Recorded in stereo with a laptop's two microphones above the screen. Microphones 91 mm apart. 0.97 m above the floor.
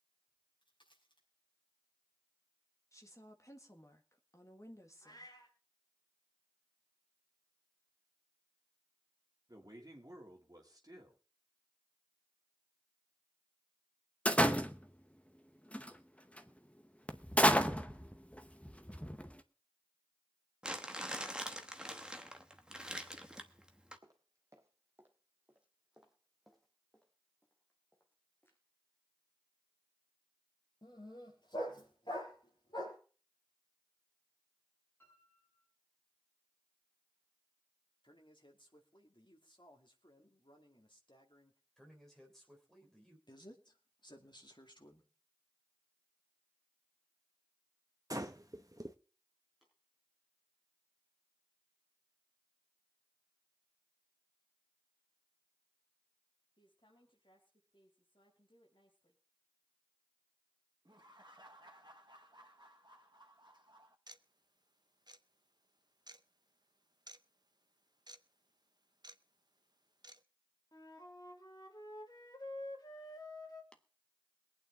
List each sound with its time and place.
0.3 s a crack: 75° left (ahead or behind), 5.5 m
2.9 s a woman speaking: 40° left (ahead or behind), 1.7 m
5.0 s a cat meowing: 50° left (ahead or behind), 4 m
9.5 s a man speaking: 45° right (ahead or behind), 2.5 m
14.2 s a door slam: 15° left (ahead or behind), 0.8 m
20.6 s crumpling: 10° right (ahead or behind), 1.0 m
24.0 s footsteps: 40° right (ahead or behind), 1.8 m; by 28.6 s 25° left (ahead or behind), 2.5 m
30.8 s a dog barking: 60° left (ahead or behind), 4.5 m
35.0 s a piano: 25° left (ahead or behind), 6 m
38.0 s a man speaking: 70° left (ahead or behind), 2.5 m
41.8 s a man speaking: 5° left (ahead or behind), 3.5 m
43.3 s a man speaking: 60° left (ahead or behind), 2.5 m
48.1 s breathing: 40° right (ahead or behind), 0.7 m
49.6 s tapping: 5° right (ahead or behind), 5.5 m
56.6 s a woman speaking: 90° left, 4 m
60.9 s laughter: 55° right (ahead or behind), 1.6 m
64.1 s ticking: 55° right (ahead or behind), 0.7 m
70.7 s a flute: 55° left (ahead or behind), 1.8 m
73.7 s tapping: 15° left (ahead or behind), 0.8 m